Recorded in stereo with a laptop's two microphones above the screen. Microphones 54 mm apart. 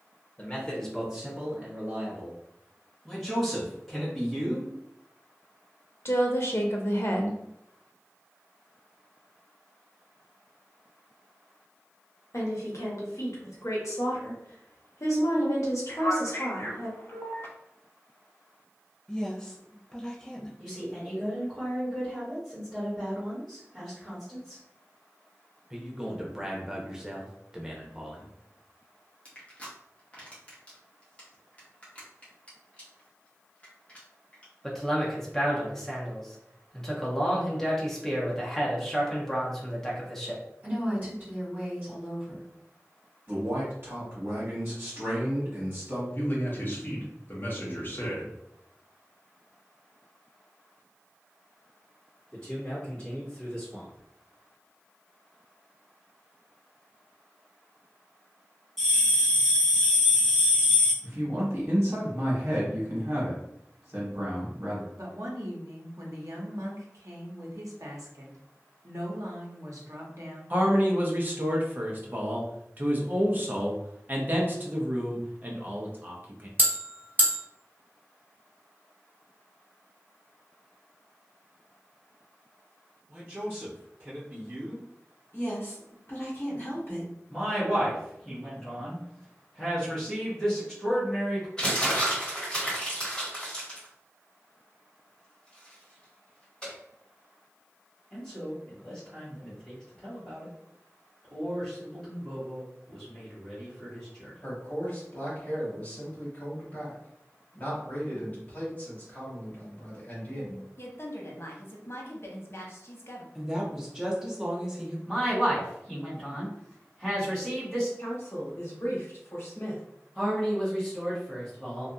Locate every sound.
0.4 s a man speaking: 30° left (ahead or behind), 0.7 m; by 2.4 s 55° right (ahead or behind), 1.1 m
3.0 s a man speaking: centre (ahead or behind), 1.0 m
6.0 s a woman speaking: 55° left (ahead or behind), 0.5 m
12.3 s a woman speaking: 70° left (ahead or behind), 0.9 m
15.9 s a man speaking: 50° left (ahead or behind), 0.8 m
19.1 s a woman speaking: 15° left (ahead or behind), 0.5 m
20.6 s a woman speaking: centre (ahead or behind), 1.5 m
25.7 s a man speaking: 10° right (ahead or behind), 0.7 m
29.2 s crushing: 25° left (ahead or behind), 0.7 m
34.6 s a man speaking: 5° left (ahead or behind), 0.6 m
40.6 s a woman speaking: 30° right (ahead or behind), 1.7 m
43.3 s a man speaking: 45° right (ahead or behind), 1.4 m
46.1 s a man speaking: 40° left (ahead or behind), 0.8 m
52.3 s a man speaking: 20° left (ahead or behind), 1.6 m
58.8 s a bell: centre (ahead or behind), 1.0 m
61.0 s a man speaking: 50° right (ahead or behind), 1.2 m
65.0 s a woman speaking: 75° right (ahead or behind), 0.8 m
70.5 s a man speaking: 35° right (ahead or behind), 0.5 m
76.6 s a bell: 35° right (ahead or behind), 0.6 m
83.1 s a man speaking: 40° right (ahead or behind), 0.9 m
85.3 s a woman speaking: 45° left (ahead or behind), 1.1 m
87.3 s a man speaking: 15° left (ahead or behind), 0.9 m
91.6 s crumpling: 15° left (ahead or behind), 1.7 m
98.1 s a man speaking: 5° left (ahead or behind), 1.8 m
104.4 s a man speaking: 35° left (ahead or behind), 1.3 m
110.8 s a woman speaking: 50° left (ahead or behind), 0.7 m
113.3 s a woman speaking: 10° right (ahead or behind), 0.7 m
115.1 s a man speaking: 15° left (ahead or behind), 1.8 m
118.0 s a woman speaking: 50° left (ahead or behind), 1.1 m
120.2 s a man speaking: 5° left (ahead or behind), 0.8 m